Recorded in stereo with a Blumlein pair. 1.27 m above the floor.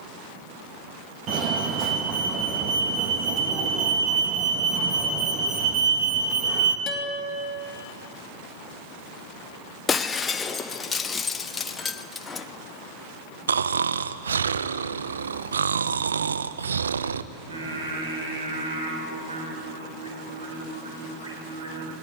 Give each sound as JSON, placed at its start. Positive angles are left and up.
{"t": 1.3, "sound": "a fire alarm", "azimuth_deg": -35, "distance_m": 2.5}
{"t": 6.9, "sound": "a guitar", "azimuth_deg": 20, "distance_m": 3.0}
{"t": 9.9, "sound": "breaking glass", "azimuth_deg": 15, "distance_m": 1.1}
{"t": 13.5, "sound": "snoring", "azimuth_deg": -70, "distance_m": 0.8}
{"t": 17.3, "sound": "singing", "azimuth_deg": -65, "distance_m": 5.5}